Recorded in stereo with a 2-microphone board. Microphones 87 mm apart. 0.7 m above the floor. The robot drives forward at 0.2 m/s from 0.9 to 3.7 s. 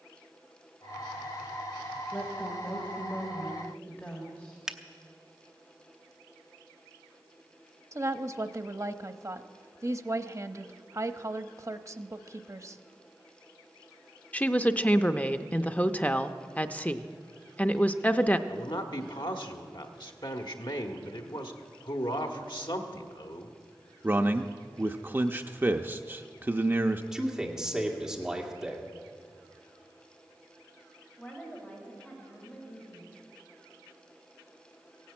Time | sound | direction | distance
2.1 | a woman speaking | 20° left (ahead or behind) | 2 m
4.7 | a finger snap | 5° right (ahead or behind) | 0.7 m
7.9 | a woman speaking | 35° right (ahead or behind) | 0.7 m
14.3 | a woman speaking | 20° left (ahead or behind) | 0.5 m
18.5 | a man speaking | 60° left (ahead or behind) | 1.4 m
24.0 | a man speaking | 25° right (ahead or behind) | 0.5 m
27.1 | a man speaking | 5° right (ahead or behind) | 2 m
31.2 | a woman speaking | 15° left (ahead or behind) | 3 m